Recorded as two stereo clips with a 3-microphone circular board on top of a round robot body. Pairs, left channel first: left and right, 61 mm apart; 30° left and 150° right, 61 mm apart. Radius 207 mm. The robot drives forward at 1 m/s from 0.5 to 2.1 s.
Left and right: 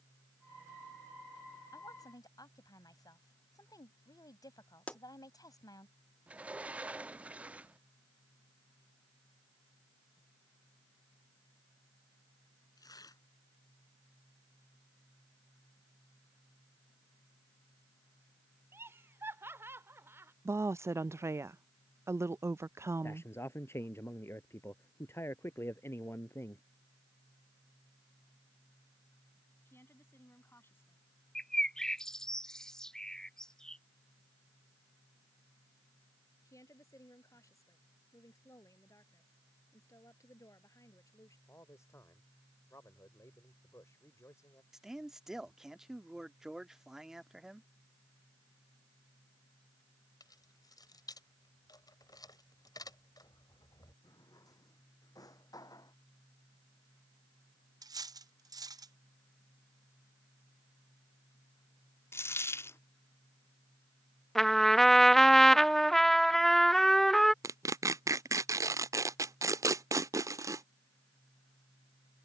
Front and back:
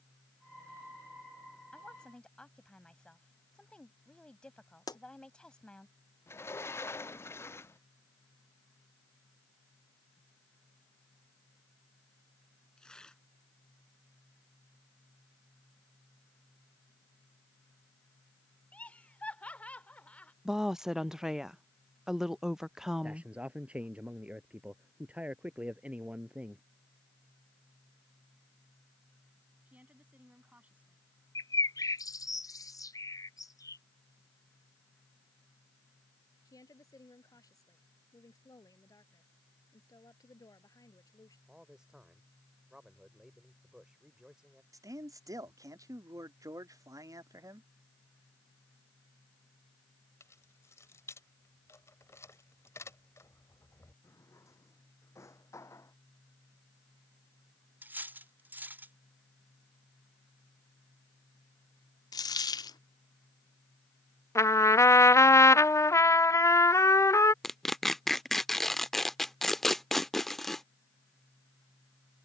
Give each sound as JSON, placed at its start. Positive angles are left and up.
{"t": 1.7, "sound": "a woman speaking", "azimuth_deg": 100}
{"t": 4.9, "sound": "a pop", "azimuth_deg": 20}
{"t": 6.3, "sound": "a sliding door", "azimuth_deg": -20}
{"t": 12.8, "sound": "tearing paper", "azimuth_deg": 110}
{"t": 18.7, "sound": "laughter", "azimuth_deg": -40}
{"t": 20.4, "sound": "a woman speaking", "azimuth_deg": -70}
{"t": 23.0, "sound": "a man speaking", "azimuth_deg": 140}
{"t": 29.6, "sound": "a woman speaking", "azimuth_deg": 140}
{"t": 31.4, "sound": "a bird", "azimuth_deg": 10}
{"t": 36.5, "sound": "a woman speaking", "azimuth_deg": 55}
{"t": 41.5, "sound": "a man speaking", "azimuth_deg": 130}
{"t": 44.7, "sound": "a man speaking", "azimuth_deg": -175}
{"t": 50.2, "sound": "keys jangling", "azimuth_deg": 75}
{"t": 54.0, "sound": "a drawer", "azimuth_deg": 70}
{"t": 57.8, "sound": "cutlery clinking", "azimuth_deg": -90}
{"t": 62.1, "sound": "a dropped coin", "azimuth_deg": 40}
{"t": 64.3, "sound": "a trumpet", "azimuth_deg": 5}
{"t": 67.4, "sound": "tearing paper", "azimuth_deg": -55}